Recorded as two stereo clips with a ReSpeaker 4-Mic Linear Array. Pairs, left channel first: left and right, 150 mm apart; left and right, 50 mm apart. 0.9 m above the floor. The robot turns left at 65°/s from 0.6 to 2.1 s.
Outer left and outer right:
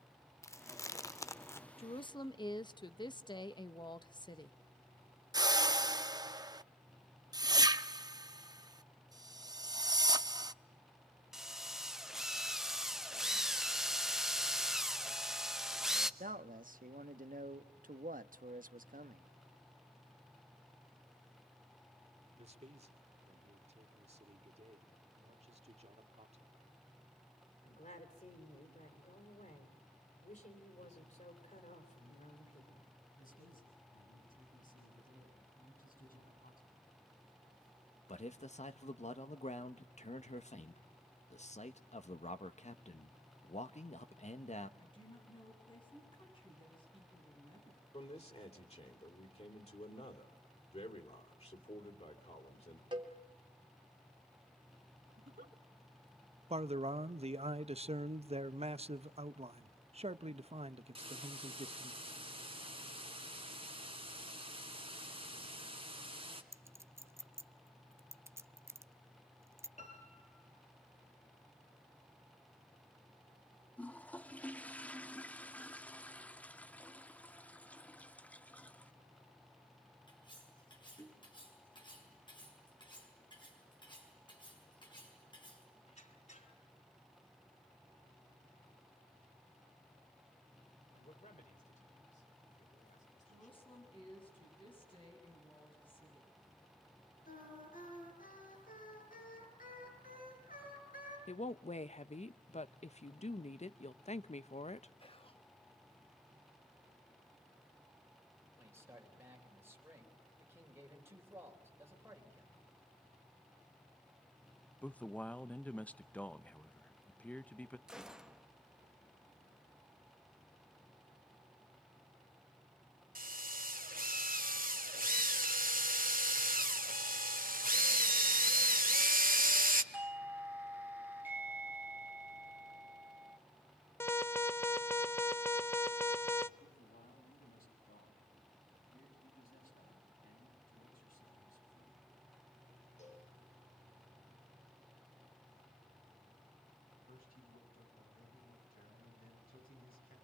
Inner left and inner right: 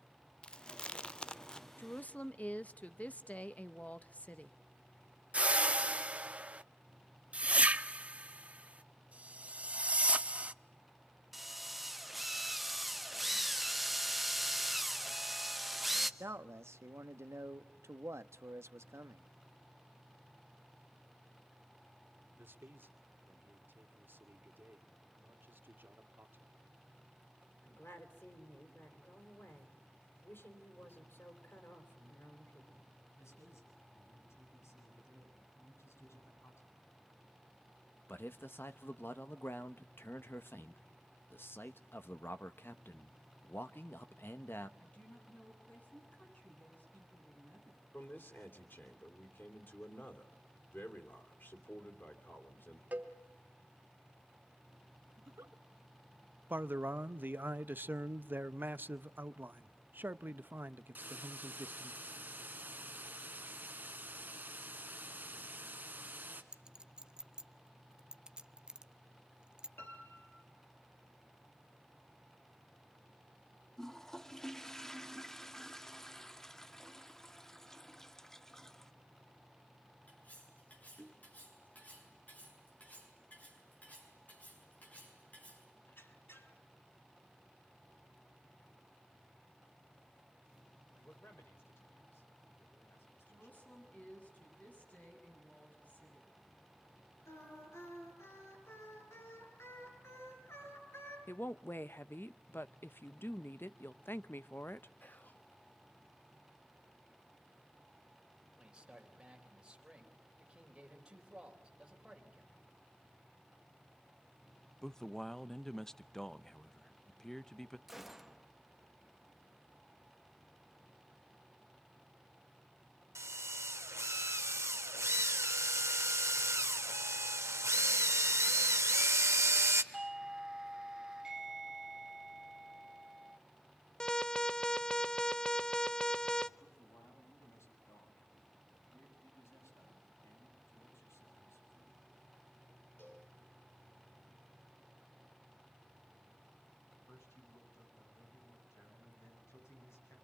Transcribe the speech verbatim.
Jerusalem is, to this day, a walled city. Doubtless, he wanted to know to what Torres was coming. This Daisy, when we take the city today, not just to Jonapata. I'm glad it seemed you that going away, wishing he wasn't so cut off from your own people. This Daisy, when we take the city today, not just to Jonapata. But if the sight of the blood on the ground turned her faint, the sight of the robber captain walking up and down. From this antechamber, we came into another, very large, supported by columns and... Farther on, the eye discerned their massive outline, sharply defined against the hazy distance. What remedies Jerusalem is, to this day, a walled city. It won't weigh heavy, but if you do need it, you'll thank me for it. When he started back in the spring, the king gave him two thralls as a party gift. Both the wild and domestic dog, however, appear to be but... First he looked up on everyone, turning and then taking his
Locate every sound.
0.4 s chewing: 20° left (ahead or behind), 0.5 m; by 1.7 s 15° left (ahead or behind), 0.5 m
1.8 s a woman speaking: 45° left (ahead or behind), 0.9 m; by 4.6 s 30° left (ahead or behind), 0.9 m
5.3 s a whoosh: 25° right (ahead or behind), 0.5 m
11.3 s a drill: 5° right (ahead or behind), 0.9 m
16.2 s a man speaking: 70° right (ahead or behind), 1.0 m
22.4 s a man speaking: 45° right (ahead or behind), 1.9 m
27.6 s a woman speaking: 55° left (ahead or behind), 4 m
33.2 s a man speaking: 70° left (ahead or behind), 8.5 m
38.1 s a man speaking: 50° left (ahead or behind), 1.1 m
44.8 s a woman speaking: 35° left (ahead or behind), 7.5 m
47.9 s a man speaking: 45° left (ahead or behind), 3 m
52.9 s a cowbell: 35° right (ahead or behind), 2.5 m
55.2 s a giggle: 75° right (ahead or behind), 2 m
56.5 s a man speaking: 45° right (ahead or behind), 0.7 m
61.0 s a hiss: 40° right (ahead or behind), 2.0 m
66.5 s a clink: 15° right (ahead or behind), 0.5 m
69.8 s a piano: 55° left (ahead or behind), 4.5 m
73.8 s a toilet flushing: 10° left (ahead or behind), 0.5 m
80.1 s cutlery clinking: 35° left (ahead or behind), 7 m
85.9 s a squeak: 55° left (ahead or behind), 4 m
91.0 s a man speaking: 55° left (ahead or behind), 3.5 m
93.2 s a woman speaking: 35° left (ahead or behind), 7 m
97.3 s singing: 70° left (ahead or behind), 8 m
101.3 s a woman speaking: 50° left (ahead or behind), 0.6 m
105.0 s whispering: 40° left (ahead or behind), 1.1 m
108.6 s a man speaking: 15° right (ahead or behind), 4 m
114.8 s a man speaking: 10° left (ahead or behind), 0.6 m
117.9 s a gunshot: 5° right (ahead or behind), 1.1 m
123.2 s a drill: 75° right (ahead or behind), 1.3 m
129.9 s a doorbell: 15° right (ahead or behind), 1.4 m
134.0 s an alarm: 15° left (ahead or behind), 0.6 m
136.6 s a man speaking: 80° left, 7.5 m
143.0 s a cowbell: 50° left (ahead or behind), 8.5 m
147.1 s a man speaking: 75° left (ahead or behind), 9 m